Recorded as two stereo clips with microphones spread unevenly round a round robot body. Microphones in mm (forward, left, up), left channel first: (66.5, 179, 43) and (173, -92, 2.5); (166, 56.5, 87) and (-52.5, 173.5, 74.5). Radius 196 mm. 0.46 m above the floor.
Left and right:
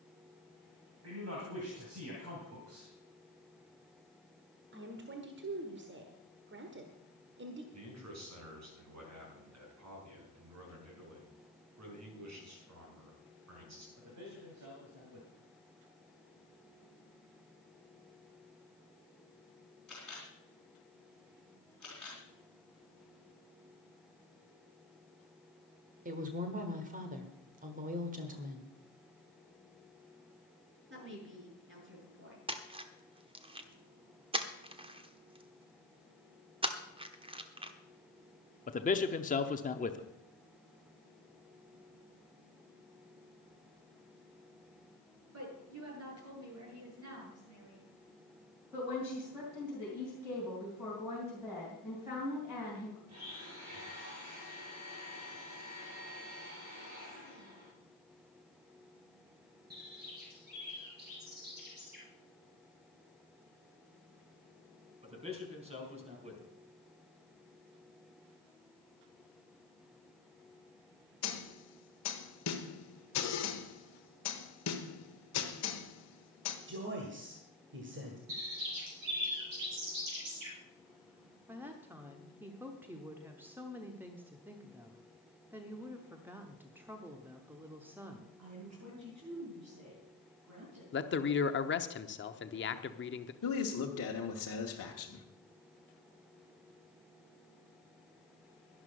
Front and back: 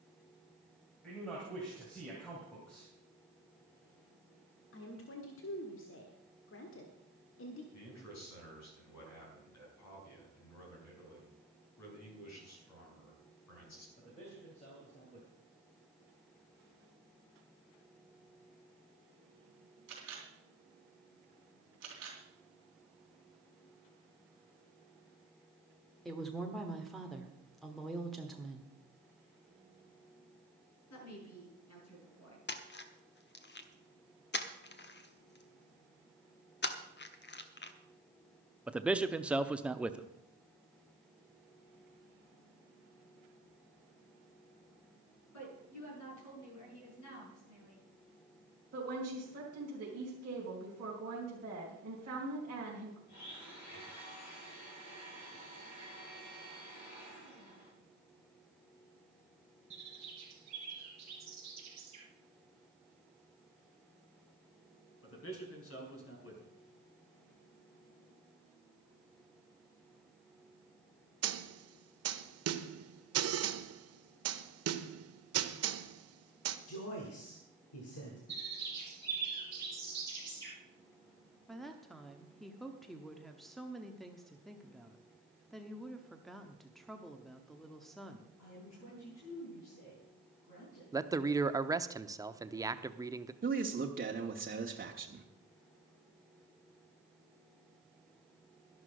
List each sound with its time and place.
1.0 s a man speaking: 115° right, 2.5 m
4.7 s a woman speaking: 40° right, 1.5 m
7.7 s a man speaking: 45° right, 6 m
14.0 s a man speaking: 95° right, 2.5 m
19.9 s a camera shutter: 160° right, 3 m
26.1 s a woman speaking: 120° right, 1.2 m
30.9 s a woman speaking: 20° right, 6 m
32.5 s a splash: 15° right, 1.2 m
38.7 s a man speaking: 80° left, 0.8 m
45.3 s a woman speaking: 35° right, 8 m
48.7 s a woman speaking: 150° right, 3 m
53.1 s a blender: 45° right, 7 m
59.7 s a bird: 135° right, 3 m
65.0 s a man speaking: straight ahead, 4.5 m
71.2 s a snare drum: 160° left, 0.9 m
76.7 s a man speaking: 30° right, 2 m
78.3 s a bird: 110° right, 5.5 m
81.5 s a woman speaking: 120° right, 0.9 m
88.4 s a woman speaking: 45° right, 6 m
90.9 s a man speaking: 90° left, 0.9 m
93.4 s a man speaking: 125° left, 1.3 m